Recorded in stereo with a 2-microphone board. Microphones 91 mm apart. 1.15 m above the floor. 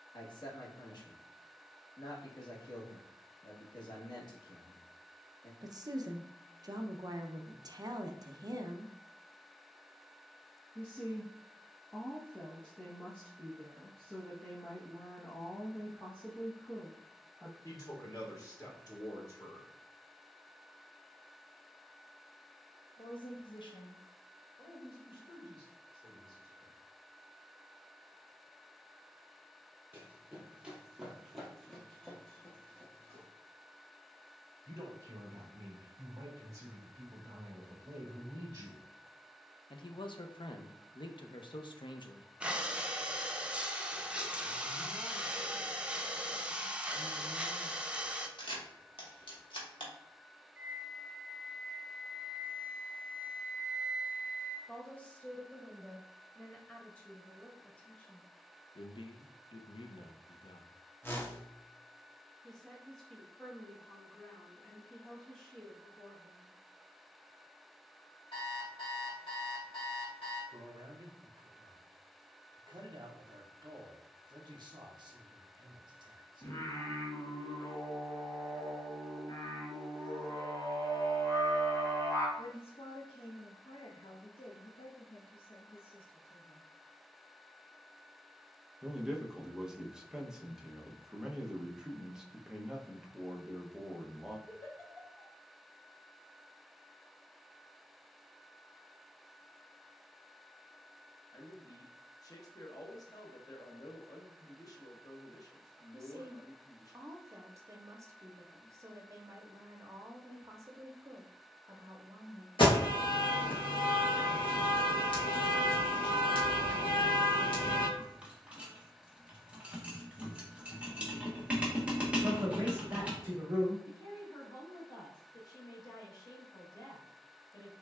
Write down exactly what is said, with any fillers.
I accept my punishment. Not because I killed him, but because I meant to kill him. And but Susan, John McGuire wouldn't tell it to him. You see, all felt they must be there so that they might learn all they possibly could. He took another step towards her. What was the position? Oh, Mister Sturgis, said Missus You don't care about me. You might consider the people dying of the plague who need you. And he was her friend, linked to her so strangely. Balder stood at the window in an attitude of alert attention. Indeed, it need not be done. He set his feet firmly upon the ground, and he held his shield before him. Go around and cut it out with our dull, dredging saws so we can defend its attacks. When his father came and inquired how he did, he ordered him to send his sister to him. The only difficulty was the expense entailed. For many of the retreatants could pay nothing toward their board and lodging. And indeed, Shakespeare always held that there are no unconditional prohibitions. No See, unconditional. All felt they must be there so that they might learn all they possibly could about why they Butler raced back to the room. We carry her home with us, that she may die a shameful death. But if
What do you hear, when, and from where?
0.1 s a man speaking: 55° left (ahead or behind), 1.4 m
5.6 s a woman speaking: 45° right (ahead or behind), 0.6 m
10.8 s a woman speaking: 20° left (ahead or behind), 1.0 m
17.6 s a man speaking: 40° left (ahead or behind), 1.5 m
23.0 s a woman speaking: 60° left (ahead or behind), 0.8 m
24.6 s a man speaking: 70° left (ahead or behind), 1.8 m
29.9 s running footsteps: 25° right (ahead or behind), 1.7 m; by 33.2 s 20° left (ahead or behind), 2.5 m
34.6 s a man speaking: 35° right (ahead or behind), 1.5 m
39.7 s a man speaking: 60° left (ahead or behind), 0.6 m
42.4 s breathing: 10° right (ahead or behind), 0.5 m
48.4 s a camera shutter: 65° left (ahead or behind), 1.2 m
50.6 s a flute: 15° right (ahead or behind), 0.6 m
54.7 s a woman speaking: 15° left (ahead or behind), 1.3 m
58.8 s a man speaking: 65° left (ahead or behind), 0.6 m
61.0 s a whoosh: 25° left (ahead or behind), 0.9 m
62.4 s a woman speaking: 5° left (ahead or behind), 1.2 m
68.3 s an alarm clock: 70° left (ahead or behind), 1.9 m
70.5 s a man speaking: 55° right (ahead or behind), 1.0 m
76.4 s singing: 40° left (ahead or behind), 1.3 m
82.4 s a woman speaking: 85° left, 1.2 m
88.8 s a man speaking: 5° right (ahead or behind), 0.8 m
94.5 s a giggle: 35° left (ahead or behind), 2 m
101.3 s a man speaking: 40° left (ahead or behind), 0.9 m
105.9 s a woman speaking: 35° right (ahead or behind), 0.8 m
112.6 s an alarm: 65° left (ahead or behind), 1.2 m
118.0 s a rattle: 15° right (ahead or behind), 1.1 m
122.2 s a man speaking: 35° right (ahead or behind), 1.4 m
123.9 s a woman speaking: 45° left (ahead or behind), 1.2 m